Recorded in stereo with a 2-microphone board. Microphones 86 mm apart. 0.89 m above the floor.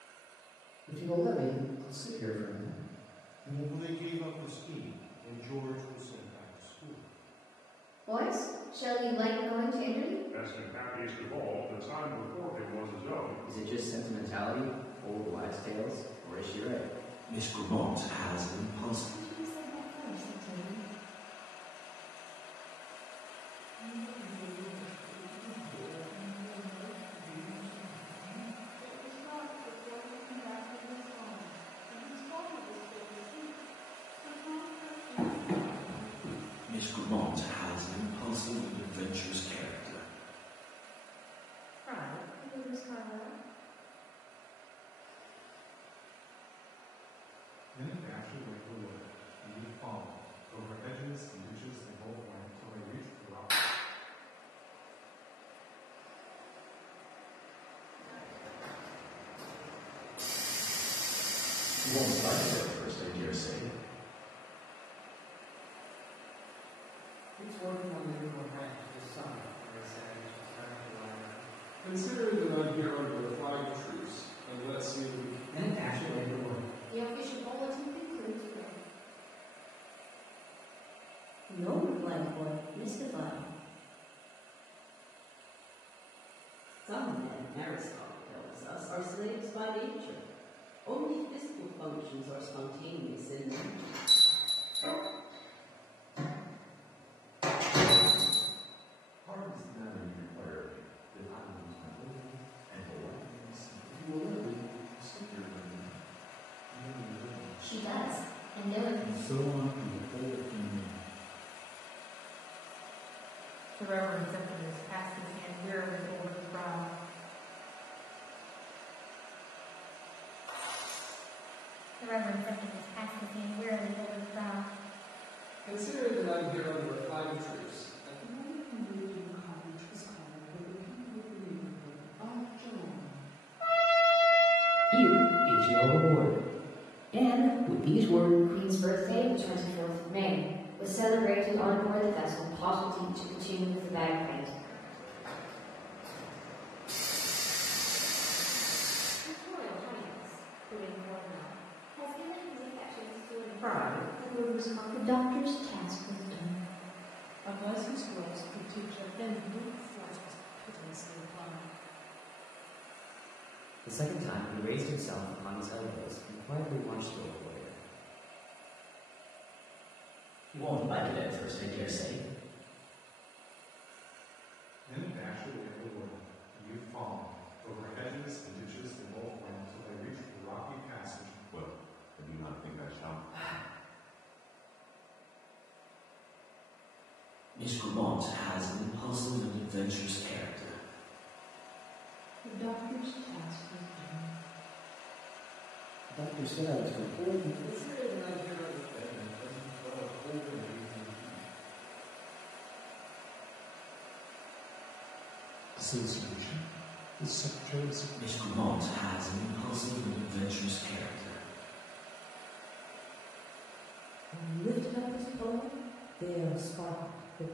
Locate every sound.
0.9 s a man speaking: 60° right (ahead or behind), 1.7 m
3.7 s a man speaking: 30° right (ahead or behind), 0.6 m
8.1 s a woman speaking: 55° right (ahead or behind), 1.0 m
10.3 s a man speaking: 70° right (ahead or behind), 1.3 m
13.5 s a man speaking: 20° right (ahead or behind), 0.7 m
17.3 s a man speaking: 25° left (ahead or behind), 0.8 m
19.1 s a woman speaking: 30° right (ahead or behind), 0.9 m
23.8 s a man speaking: centre (ahead or behind), 1.3 m
28.8 s a woman speaking: 40° right (ahead or behind), 1.5 m
35.2 s running footsteps: 10° left (ahead or behind), 0.9 m; by 36.4 s 40° right (ahead or behind), 1.0 m
36.7 s a man speaking: 20° left (ahead or behind), 0.6 m
41.9 s a woman speaking: 10° left (ahead or behind), 0.6 m
47.7 s a man speaking: 50° right (ahead or behind), 1.9 m
53.5 s a clap: 75° right (ahead or behind), 1.9 m
58.0 s a hiss: 25° right (ahead or behind), 0.8 m
61.8 s a man speaking: 25° right (ahead or behind), 1.9 m
67.4 s a man speaking: 25° right (ahead or behind), 0.9 m
71.8 s a man speaking: 30° right (ahead or behind), 1.3 m
75.5 s a man speaking: 45° right (ahead or behind), 1.2 m
76.9 s a woman speaking: 35° right (ahead or behind), 0.9 m
81.5 s a woman speaking: 30° right (ahead or behind), 0.9 m
86.8 s a woman speaking: 45° right (ahead or behind), 0.9 m
93.5 s a bell: 70° right (ahead or behind), 0.6 m
99.2 s a man speaking: 45° right (ahead or behind), 1.2 m
103.8 s a man speaking: 55° right (ahead or behind), 1.6 m
107.6 s a woman speaking: 65° left (ahead or behind), 0.7 m
109.0 s a man speaking: 20° right (ahead or behind), 0.5 m
113.8 s a woman speaking: 10° right (ahead or behind), 0.5 m
120.5 s a dropped coin: 55° left (ahead or behind), 0.6 m
122.0 s a woman speaking: 15° left (ahead or behind), 0.6 m
125.7 s a man speaking: centre (ahead or behind), 1.4 m
128.2 s a woman speaking: 35° right (ahead or behind), 0.9 m
133.6 s a trumpet: 55° left (ahead or behind), 0.6 m
134.9 s a man speaking: centre (ahead or behind), 0.5 m
138.4 s a woman speaking: 60° right (ahead or behind), 1.5 m
144.6 s a hiss: 20° right (ahead or behind), 1.9 m
149.2 s a woman speaking: 45° right (ahead or behind), 1.1 m
153.6 s a woman speaking: 30° right (ahead or behind), 0.7 m
154.9 s a woman speaking: 45° right (ahead or behind), 1.5 m
157.4 s a woman speaking: 50° right (ahead or behind), 0.6 m
159.2 s a woman speaking: centre (ahead or behind), 0.6 m
163.9 s a man speaking: 30° left (ahead or behind), 0.5 m
170.5 s a man speaking: 25° right (ahead or behind), 1.6 m
174.8 s a man speaking: 30° right (ahead or behind), 1.6 m
181.5 s a man speaking: 65° left (ahead or behind), 0.6 m
183.3 s a gasp: 20° right (ahead or behind), 1.8 m
187.6 s a man speaking: 75° right (ahead or behind), 1.2 m
192.4 s a woman speaking: 35° right (ahead or behind), 1.2 m
196.1 s a man speaking: 20° left (ahead or behind), 0.5 m
197.6 s a man speaking: 25° right (ahead or behind), 1.0 m
198.9 s a man speaking: 20° right (ahead or behind), 1.9 m
205.8 s a man speaking: 45° left (ahead or behind), 0.5 m
208.2 s a man speaking: 10° right (ahead or behind), 1.9 m
214.3 s a woman speaking: 25° left (ahead or behind), 0.5 m